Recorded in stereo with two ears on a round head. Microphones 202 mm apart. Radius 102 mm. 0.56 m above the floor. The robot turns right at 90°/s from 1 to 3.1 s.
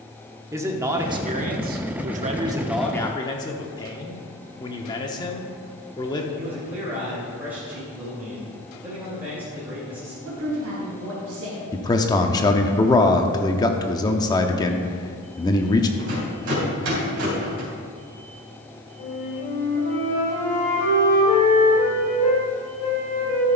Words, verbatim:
Is it non-experience, which renders the dog apprehensive of pain when you menace him, or live He was a clear-eyed, fresh-cheeked little beauty, living on the banks of the great Mississippi. What proof have you of what you say? He pressed on, shouting hurrah till he got to his own side again, and then he reached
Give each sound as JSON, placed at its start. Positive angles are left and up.
{"t": 0.5, "sound": "a man speaking", "azimuth_deg": -160, "distance_m": 1.0}
{"t": 6.4, "sound": "a man speaking", "side_deg": -10, "distance_m": 2.5}
{"t": 10.2, "sound": "a woman speaking", "side_deg": -70, "distance_m": 3.5}
{"t": 11.7, "sound": "a man speaking", "side_deg": 20, "distance_m": 0.7}
{"t": 16.0, "sound": "a rattle", "side_deg": -75, "distance_m": 3.5}
{"t": 19.0, "sound": "a flute", "side_deg": 40, "distance_m": 2.5}